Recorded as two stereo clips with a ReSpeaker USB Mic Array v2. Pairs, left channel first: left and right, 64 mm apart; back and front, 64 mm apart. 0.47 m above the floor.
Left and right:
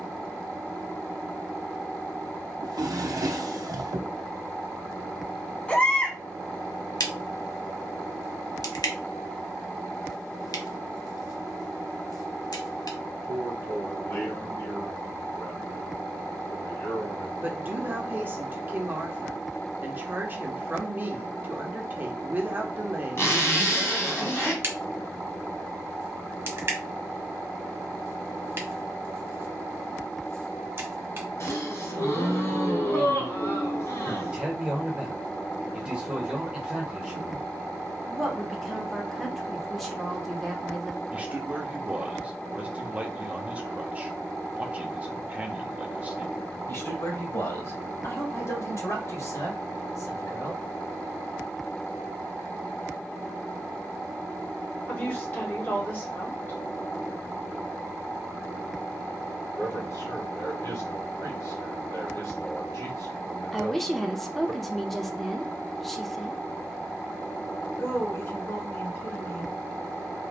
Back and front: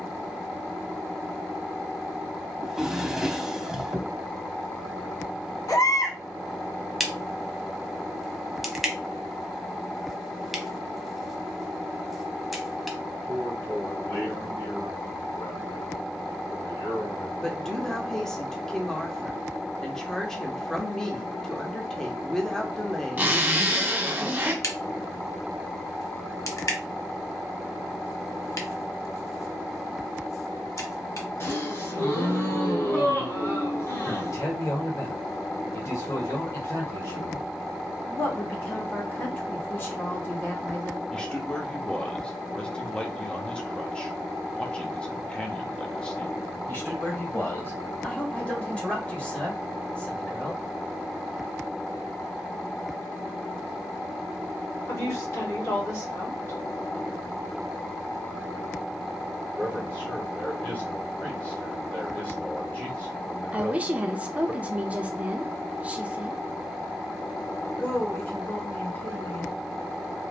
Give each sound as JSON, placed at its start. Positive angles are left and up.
{"t": 2.6, "sound": "a drawer", "azimuth_deg": -80, "distance_m": 0.7}
{"t": 5.7, "sound": "a baby crying", "azimuth_deg": 160, "distance_m": 1.1}
{"t": 7.0, "sound": "a crack", "azimuth_deg": 90, "distance_m": 0.8}
{"t": 13.1, "sound": "a man speaking", "azimuth_deg": 135, "distance_m": 2.5}
{"t": 17.4, "sound": "a woman speaking", "azimuth_deg": -105, "distance_m": 0.9}
{"t": 23.2, "sound": "a zipper", "azimuth_deg": 60, "distance_m": 1.7}
{"t": 24.6, "sound": "a crack", "azimuth_deg": -140, "distance_m": 1.1}
{"t": 31.4, "sound": "a gasp", "azimuth_deg": 130, "distance_m": 1.4}
{"t": 34.0, "sound": "a man speaking", "azimuth_deg": -160, "distance_m": 1.5}
{"t": 38.1, "sound": "a woman speaking", "azimuth_deg": 180, "distance_m": 1.3}
{"t": 41.1, "sound": "a man speaking", "azimuth_deg": -120, "distance_m": 0.9}
{"t": 46.7, "sound": "a man speaking", "azimuth_deg": 130, "distance_m": 2.0}
{"t": 48.0, "sound": "a man speaking", "azimuth_deg": 115, "distance_m": 2.0}
{"t": 54.9, "sound": "a woman speaking", "azimuth_deg": 145, "distance_m": 2.5}
{"t": 59.6, "sound": "a man speaking", "azimuth_deg": 115, "distance_m": 2.5}
{"t": 63.5, "sound": "a woman speaking", "azimuth_deg": 10, "distance_m": 0.7}
{"t": 67.8, "sound": "a woman speaking", "azimuth_deg": 130, "distance_m": 2.0}